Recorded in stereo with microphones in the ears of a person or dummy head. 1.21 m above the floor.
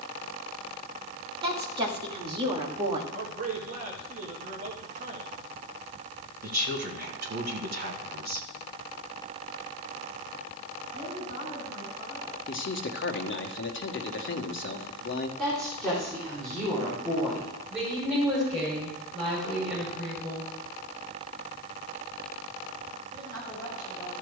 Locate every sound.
1.4 s a woman speaking: 35° right (ahead or behind), 1.7 m
3.1 s a man speaking: 50° right (ahead or behind), 1.5 m
6.4 s a woman speaking: 55° right (ahead or behind), 1.6 m
10.9 s a woman speaking: 40° left (ahead or behind), 5 m
12.5 s a man speaking: 55° left (ahead or behind), 1.2 m
15.4 s a woman speaking: centre (ahead or behind), 3 m
17.7 s a woman speaking: 10° right (ahead or behind), 6.5 m
23.1 s a woman speaking: 15° right (ahead or behind), 6.5 m